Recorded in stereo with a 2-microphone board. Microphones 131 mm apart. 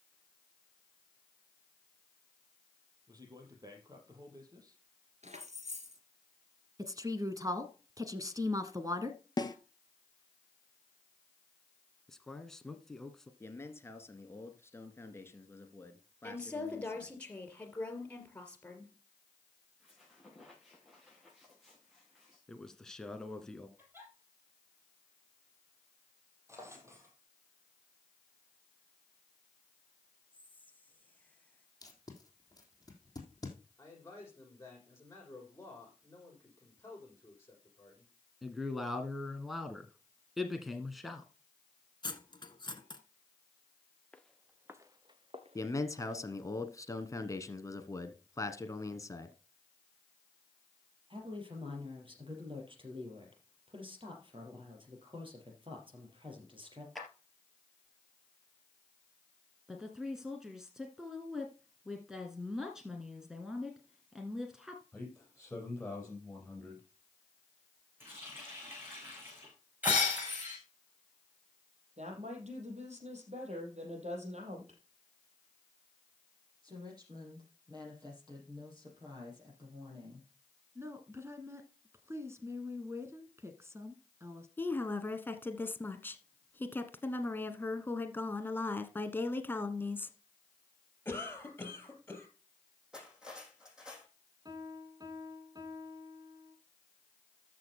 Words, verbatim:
Was he going to bankrupt the whole business? Its tree grew tall, catching steam off the water. The squire smoked the oak. The immense house on the old stone foundations was of wood. And so the Darcy trade had grown and prospered. It was the shadow of the oak. I advised them that, as a matter of law, no one could compel them to accept a pardon. It grew louder and louder. It became a shout. The immense house on the old stone foundations was of wood, plastered only inside. Heavily from my nerves, a good lurch to leeward put a stop for a while to the course of her thoughts on the present distress. But the three soldiers took the little whip, whipped as much money as they wanted, and lived happily. Height seven thousand one hundred. That might do the business better than a dozen out. Sir Richmond manifested no surprise at the warning. No, but I meant, please, may we wait and pick some, Alice? He, however, effected this much. He kept the memory of her who had gone alive by daily calumnies.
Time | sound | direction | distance
3.1 | a man speaking | 30° right (ahead or behind) | 3.5 m
5.2 | keys jangling | 60° right (ahead or behind) | 1.9 m
6.8 | a woman speaking | 25° right (ahead or behind) | 1.2 m
9.4 | a snare drum | 30° left (ahead or behind) | 0.9 m
12.1 | a man speaking | 5° left (ahead or behind) | 1.2 m
13.4 | a man speaking | 20° left (ahead or behind) | 2.0 m
16.2 | a woman speaking | 10° left (ahead or behind) | 3.5 m
19.8 | a squeak | 5° right (ahead or behind) | 5.5 m
22.5 | a man speaking | 5° left (ahead or behind) | 1.4 m
23.8 | a giggle | 15° right (ahead or behind) | 4.5 m
26.5 | a drawer | 20° right (ahead or behind) | 3 m
30.3 | whispering | 10° left (ahead or behind) | 2 m
31.8 | tape being pulled | 30° left (ahead or behind) | 3.5 m
33.8 | a man speaking | 20° left (ahead or behind) | 7 m
38.4 | a man speaking | centre (ahead or behind) | 1.0 m
42.0 | cutlery clinking | 35° left (ahead or behind) | 1.2 m
44.1 | footsteps | 10° left (ahead or behind) | 1.4 m
45.5 | a man speaking | 25° left (ahead or behind) | 1.2 m
51.1 | a woman speaking | 40° right (ahead or behind) | 3.5 m
57.0 | a clap | centre (ahead or behind) | 3 m
59.7 | a woman speaking | 5° right (ahead or behind) | 1.3 m
64.9 | a man speaking | 5° left (ahead or behind) | 4 m
68.0 | a running tap | 15° right (ahead or behind) | 6.5 m
69.8 | breaking glass | 10° right (ahead or behind) | 7.5 m
72.0 | a woman speaking | 55° right (ahead or behind) | 4 m
76.6 | a woman speaking | 30° right (ahead or behind) | 4.5 m
80.8 | a woman speaking | 20° right (ahead or behind) | 1.2 m
84.6 | a woman speaking | 15° left (ahead or behind) | 1.2 m
91.0 | a cough | 15° left (ahead or behind) | 3.5 m
92.9 | cutlery clinking | 5° right (ahead or behind) | 3.5 m
94.5 | a piano | 30° right (ahead or behind) | 1.4 m